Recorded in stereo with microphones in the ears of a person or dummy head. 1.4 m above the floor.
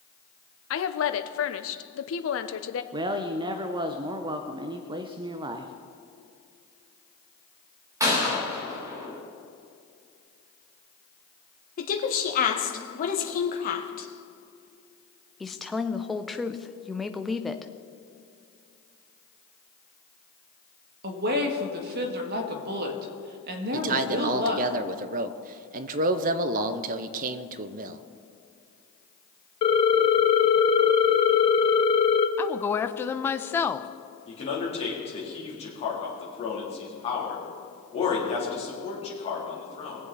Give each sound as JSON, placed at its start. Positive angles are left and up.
{"t": 0.7, "sound": "a woman speaking", "side_deg": 65, "distance_m": 0.9}
{"t": 2.9, "sound": "a man speaking", "side_deg": -20, "distance_m": 0.6}
{"t": 8.0, "sound": "a gunshot", "side_deg": -15, "distance_m": 2.0}
{"t": 11.8, "sound": "a woman speaking", "side_deg": 45, "distance_m": 1.6}
{"t": 15.4, "sound": "a woman speaking", "side_deg": 0, "distance_m": 0.6}
{"t": 21.0, "sound": "a woman speaking", "side_deg": -55, "distance_m": 1.7}
{"t": 23.7, "sound": "a man speaking", "side_deg": -45, "distance_m": 0.6}
{"t": 29.6, "sound": "a ringtone", "side_deg": 30, "distance_m": 0.8}
{"t": 32.4, "sound": "a woman speaking", "side_deg": 10, "distance_m": 0.6}
{"t": 34.3, "sound": "a man speaking", "side_deg": 30, "distance_m": 3.0}